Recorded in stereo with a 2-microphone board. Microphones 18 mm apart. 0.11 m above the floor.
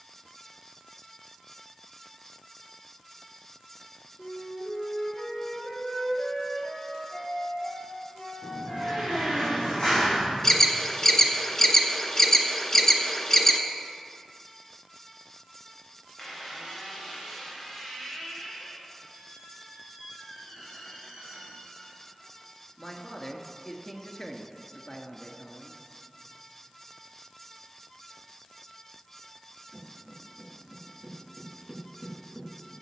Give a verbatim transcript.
My father is King's attorney, replied Andre calmly.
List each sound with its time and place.
4.2 s a flute: 50° left (ahead or behind), 2.5 m
8.4 s a door slam: 40° left (ahead or behind), 4.5 m
10.4 s an alarm: 20° left (ahead or behind), 0.8 m
16.2 s a squeak: 40° left (ahead or behind), 3.5 m
22.8 s a man speaking: 30° left (ahead or behind), 1.4 m
29.7 s footsteps: 25° right (ahead or behind), 5.5 m; by 32.7 s 5° right (ahead or behind), 5 m